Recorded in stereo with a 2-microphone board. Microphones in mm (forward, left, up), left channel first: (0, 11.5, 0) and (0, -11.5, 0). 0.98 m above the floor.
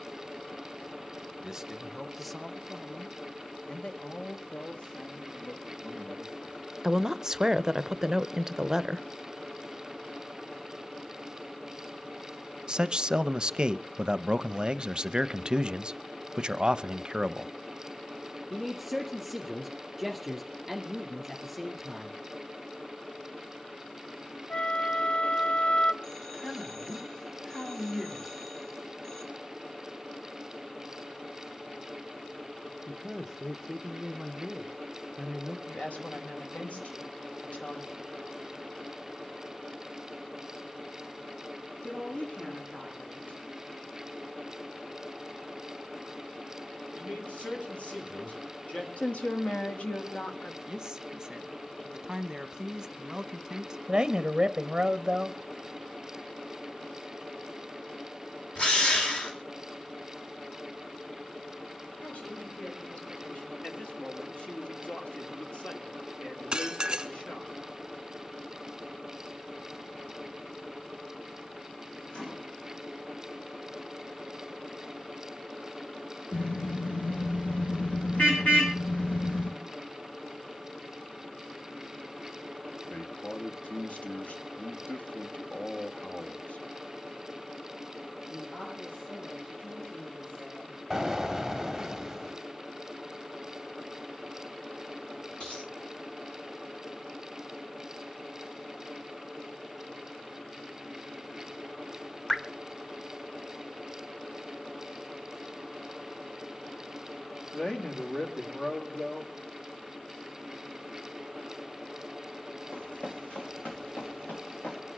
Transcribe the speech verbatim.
This didn't help to solve the problem, and they all fell silent to look at one another. I will not swear that I put the note into the letter. Such seldom escape without broken legs or severe contusions, which are often incurable. He made certain sigils, gestures, and movements at the same time. Hello, how are you? Because you're taking away my hair, and I know you asked what I have against you, so... You only cannot die. You made certain sigils. Since your marriage you have not heard. Yes, he said. At the time they are pleased and well content. It ain't it a ripping road, though. At this moment, she was exhausted with excitement and raced to the shop. They ain't in the ripping road, though.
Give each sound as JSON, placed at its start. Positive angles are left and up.
{"t": 1.4, "sound": "a man speaking", "side_deg": -30, "distance_m": 0.9}
{"t": 6.8, "sound": "a woman speaking", "side_deg": -25, "distance_m": 0.6}
{"t": 12.7, "sound": "a man speaking", "side_deg": -40, "distance_m": 0.6}
{"t": 18.5, "sound": "a man speaking", "side_deg": 0, "distance_m": 2.0}
{"t": 24.5, "sound": "a flute", "side_deg": 60, "distance_m": 0.5}
{"t": 26.0, "sound": "a man speaking", "side_deg": 20, "distance_m": 2.0}
{"t": 32.9, "sound": "a man speaking", "side_deg": 0, "distance_m": 0.7}
{"t": 35.7, "sound": "a woman speaking", "side_deg": 65, "distance_m": 4.5}
{"t": 41.8, "sound": "a woman speaking", "side_deg": 55, "distance_m": 9.0}
{"t": 47.0, "sound": "a man speaking", "side_deg": 60, "distance_m": 5.5}
{"t": 49.0, "sound": "a woman speaking", "side_deg": 70, "distance_m": 2.5}
{"t": 50.7, "sound": "a man speaking", "side_deg": -25, "distance_m": 1.2}
{"t": 53.9, "sound": "a man speaking", "side_deg": -25, "distance_m": 0.9}
{"t": 58.5, "sound": "a drill", "side_deg": 55, "distance_m": 3.0}
{"t": 62.0, "sound": "a woman speaking", "side_deg": 65, "distance_m": 6.0}
{"t": 63.6, "sound": "a man speaking", "side_deg": 50, "distance_m": 2.5}
{"t": 66.5, "sound": "dishes clattering", "side_deg": -30, "distance_m": 1.2}
{"t": 72.1, "sound": "a microwave", "side_deg": 40, "distance_m": 8.5}
{"t": 76.3, "sound": "a car horn", "side_deg": 85, "distance_m": 5.5}
{"t": 82.8, "sound": "a man speaking", "side_deg": 70, "distance_m": 1.7}
{"t": 88.3, "sound": "a woman speaking", "side_deg": 85, "distance_m": 8.5}
{"t": 90.9, "sound": "an explosion", "side_deg": -10, "distance_m": 2.0}
{"t": 95.4, "sound": "a dropped coin", "side_deg": 55, "distance_m": 9.5}
{"t": 102.3, "sound": "dripping", "side_deg": 15, "distance_m": 1.4}
{"t": 107.5, "sound": "a man speaking", "side_deg": 40, "distance_m": 2.0}
{"t": 112.7, "sound": "running footsteps", "side_deg": 65, "distance_m": 2.5}